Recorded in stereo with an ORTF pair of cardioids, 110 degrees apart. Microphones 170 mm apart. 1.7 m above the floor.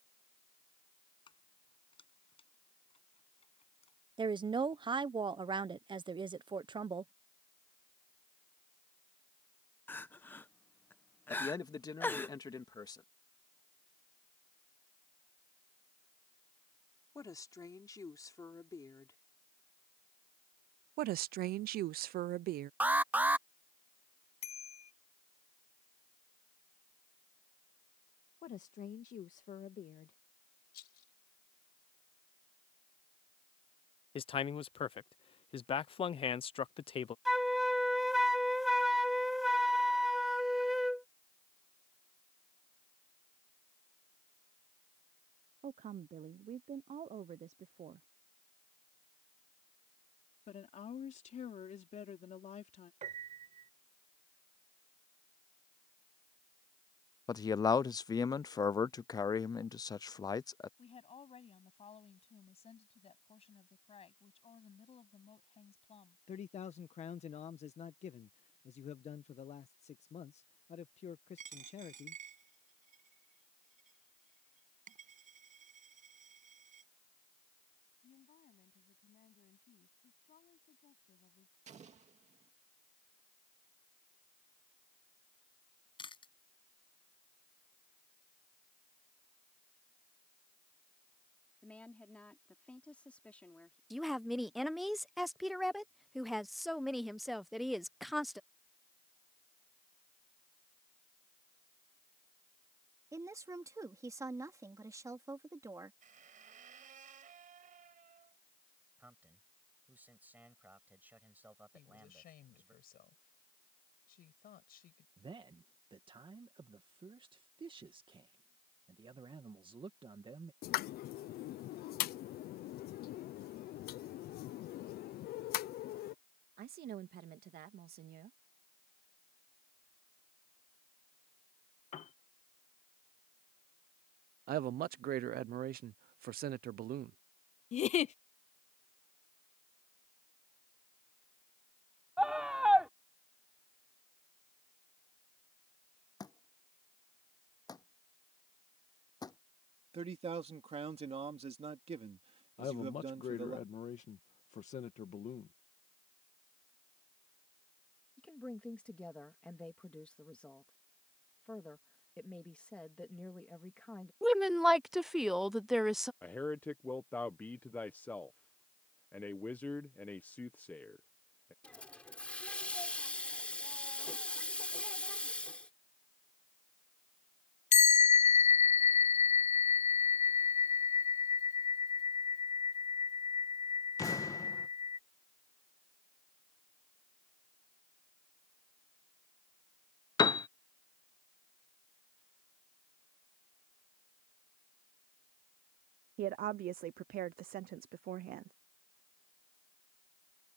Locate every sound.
1.3 s keys jangling: 30° left; by 4.0 s 35° left
4.2 s a woman speaking: 30° right
9.9 s crying: 10° left
11.3 s a man speaking: 20° left
17.1 s a woman speaking: 20° left
21.0 s a woman speaking: 65° right
22.8 s an alarm: 10° right
24.4 s a bicycle bell: 40° left
28.4 s a woman speaking: 50° left
30.7 s a rattle: 65° left
34.1 s a man speaking: 30° left
37.2 s a flute: straight ahead
45.6 s a woman speaking: 45° right
50.5 s a woman speaking: 45° left
53.0 s a piano: 45° right
57.3 s a man speaking: 20° left
60.8 s a woman speaking: 35° left
66.3 s a man speaking: 40° left
71.4 s a dropped coin: 50° right
78.0 s a woman speaking: 50° left
81.7 s an explosion: 45° right
86.0 s chewing: 30° left
91.6 s a woman speaking: 5° left
93.9 s a woman speaking: straight ahead
103.1 s a woman speaking: 20° right
106.0 s a squeak: 50° right
109.0 s a man speaking: 10° right
111.7 s a woman speaking: 60° left
115.2 s a man speaking: 30° right
120.6 s a pop: 65° left
126.6 s a woman speaking: 65° right
131.9 s a piano: 45° left
134.5 s a man speaking: 60° right
137.7 s a giggle: 45° left
142.2 s a scream: 5° right
146.2 s a thud: 20° left
149.9 s a man speaking: 35° right
152.6 s a man speaking: 45° left
158.2 s a woman speaking: 5° left
164.2 s a woman speaking: 5° right
166.2 s a man speaking: 10° left
171.6 s a hiss: 5° left
177.7 s a bell: 45° left
184.0 s an explosion: 20° left
190.2 s a piano: 25° left
196.2 s a woman speaking: 60° right